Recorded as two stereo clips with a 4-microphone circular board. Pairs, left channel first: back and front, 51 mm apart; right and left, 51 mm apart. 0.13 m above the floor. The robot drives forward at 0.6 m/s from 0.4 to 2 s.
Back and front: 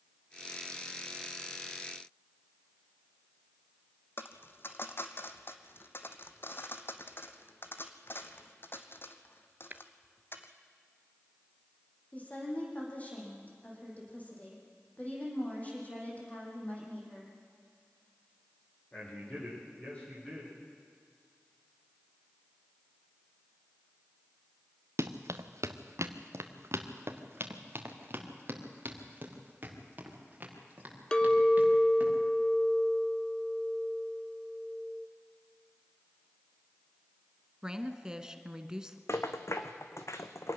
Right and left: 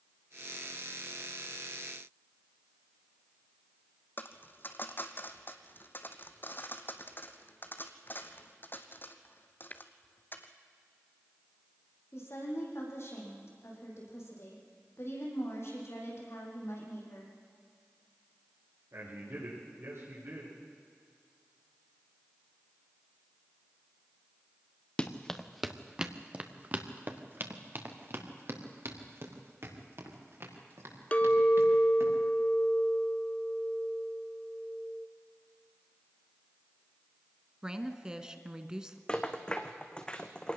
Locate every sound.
4.2 s a dropped coin: 140° right, 1.2 m
9.7 s tapping: 40° right, 0.7 m
12.1 s a woman speaking: 120° right, 6 m
18.9 s a man speaking: 120° left, 7.5 m
25.0 s running footsteps: 20° right, 1.2 m; by 32.1 s 60° left, 6 m
31.1 s a clink: 125° right, 0.7 m
37.6 s a woman speaking: 45° left, 1.1 m
39.1 s a rattle: 165° right, 1.6 m